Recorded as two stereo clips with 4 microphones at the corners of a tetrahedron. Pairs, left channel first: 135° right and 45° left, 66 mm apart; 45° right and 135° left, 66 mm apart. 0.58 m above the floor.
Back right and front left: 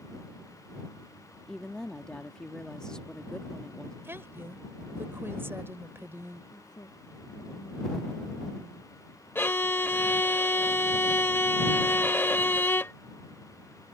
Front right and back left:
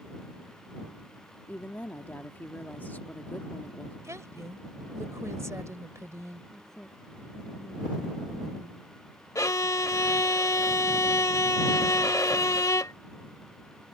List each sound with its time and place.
1.5 s a woman speaking: 65° right
4.0 s a woman speaking: 100° left
6.5 s a woman speaking: 125° right
9.3 s a violin: 80° right